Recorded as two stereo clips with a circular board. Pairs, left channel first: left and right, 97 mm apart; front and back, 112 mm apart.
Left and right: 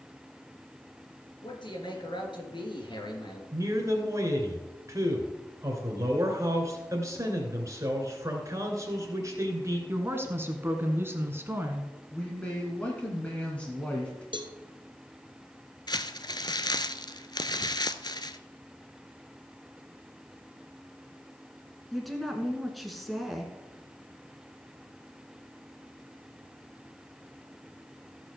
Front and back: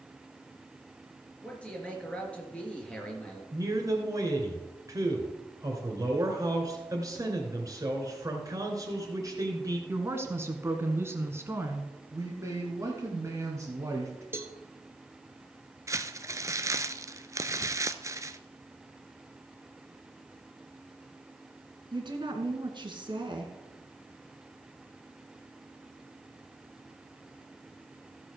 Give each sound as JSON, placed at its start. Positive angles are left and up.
{"t": 1.4, "sound": "a man speaking", "azimuth_deg": 75, "distance_m": 3.0}
{"t": 3.5, "sound": "a man speaking", "azimuth_deg": -135, "distance_m": 2.5}
{"t": 9.9, "sound": "a woman speaking", "azimuth_deg": -130, "distance_m": 1.6}
{"t": 12.1, "sound": "a man speaking", "azimuth_deg": 155, "distance_m": 1.9}
{"t": 14.3, "sound": "a cowbell", "azimuth_deg": -110, "distance_m": 0.9}
{"t": 15.9, "sound": "crumpling", "azimuth_deg": 120, "distance_m": 0.6}
{"t": 21.9, "sound": "a woman speaking", "azimuth_deg": 180, "distance_m": 1.9}